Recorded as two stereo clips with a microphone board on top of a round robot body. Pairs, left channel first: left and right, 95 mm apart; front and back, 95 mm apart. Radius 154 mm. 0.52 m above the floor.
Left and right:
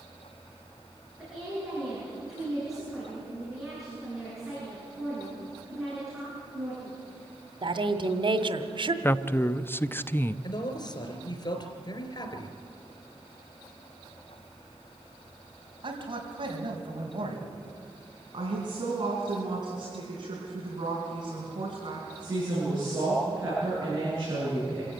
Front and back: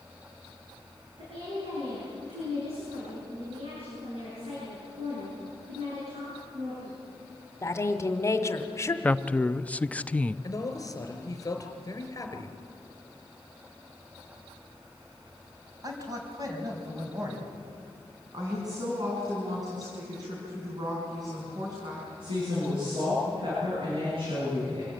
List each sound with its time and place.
1.2 s a woman speaking: 175° right, 8.5 m
7.6 s a woman speaking: 60° right, 1.7 m
9.0 s a man speaking: 55° left, 0.8 m
10.4 s a man speaking: 50° left, 3.5 m
15.8 s a man speaking: 130° right, 4 m
18.3 s a woman speaking: 130° right, 5.5 m
22.2 s a woman speaking: 155° right, 9.5 m